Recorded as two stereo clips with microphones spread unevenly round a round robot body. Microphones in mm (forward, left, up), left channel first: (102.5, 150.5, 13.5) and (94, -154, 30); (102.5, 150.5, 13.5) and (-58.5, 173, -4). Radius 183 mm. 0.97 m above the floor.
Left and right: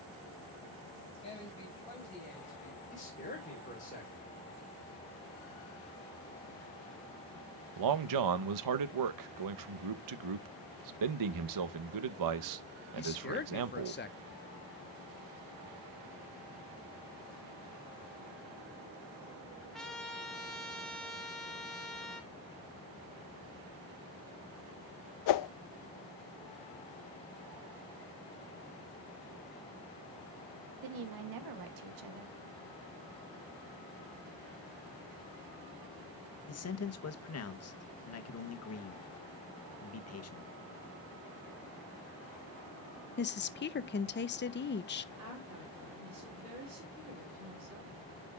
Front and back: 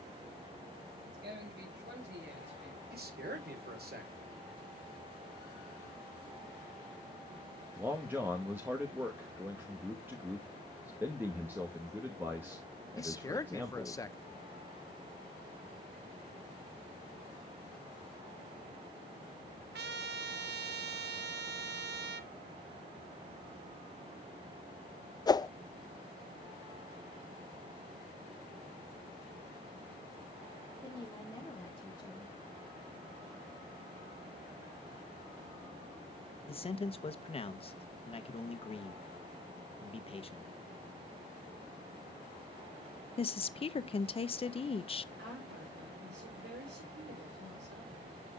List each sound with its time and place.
1.0 s a man speaking: 160° left, 5 m; by 2.8 s 175° right, 4.5 m
2.9 s a man speaking: 160° left, 3 m
7.8 s a man speaking: 110° right, 0.8 m
13.0 s a man speaking: 60° left, 0.9 m
19.7 s a trumpet: 175° left, 0.6 m
25.3 s a whoosh: 65° left, 0.6 m
30.8 s a woman speaking: 90° right, 1.6 m
36.5 s a man speaking: 50° left, 1.1 m
43.2 s a woman speaking: 45° left, 0.7 m
45.2 s a woman speaking: 165° right, 3 m